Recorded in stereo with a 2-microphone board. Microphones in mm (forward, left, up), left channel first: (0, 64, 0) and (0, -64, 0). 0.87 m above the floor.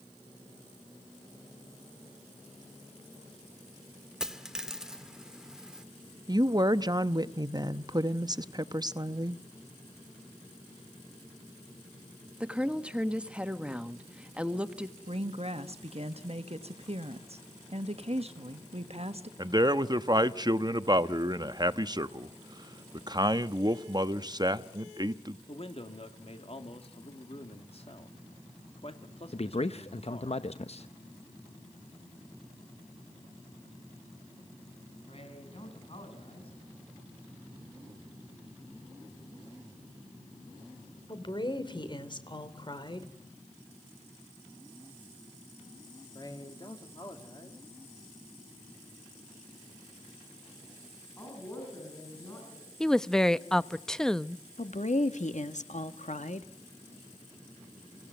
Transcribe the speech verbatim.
You were John Whitney then, put in Missus Pepper slyly. The Colonel turned his head around and looked at green grass began to make its appearance, and occasionally we passed it. And there with her five children about her in a happy circle, the kind wolf mother sat and ate the... The window nook made almost a little room in itself. Quite the pleasant... To be brief and come to my business. Don't apologize. How brave he is, all cried. Ray, don't apologize. All warfare is not... He was very opportune. How brave he is, all cried.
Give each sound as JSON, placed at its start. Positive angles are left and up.
{"t": 4.2, "sound": "a dropped coin", "side_deg": -5, "distance_m": 1.2}
{"t": 6.3, "sound": "a woman speaking", "side_deg": -30, "distance_m": 0.8}
{"t": 12.4, "sound": "a woman speaking", "side_deg": -10, "distance_m": 1.4}
{"t": 15.1, "sound": "a woman speaking", "side_deg": -50, "distance_m": 1.5}
{"t": 19.4, "sound": "a man speaking", "side_deg": -30, "distance_m": 0.9}
{"t": 25.5, "sound": "a man speaking", "side_deg": 50, "distance_m": 2.0}
{"t": 29.3, "sound": "a man speaking", "side_deg": 55, "distance_m": 0.7}
{"t": 35.1, "sound": "a man speaking", "side_deg": 50, "distance_m": 6.5}
{"t": 41.1, "sound": "a woman speaking", "side_deg": 40, "distance_m": 2.5}
{"t": 46.1, "sound": "a man speaking", "side_deg": 35, "distance_m": 2.0}
{"t": 51.2, "sound": "a woman speaking", "side_deg": 20, "distance_m": 9.0}
{"t": 52.8, "sound": "a woman speaking", "side_deg": 5, "distance_m": 0.6}
{"t": 54.6, "sound": "a woman speaking", "side_deg": 70, "distance_m": 1.4}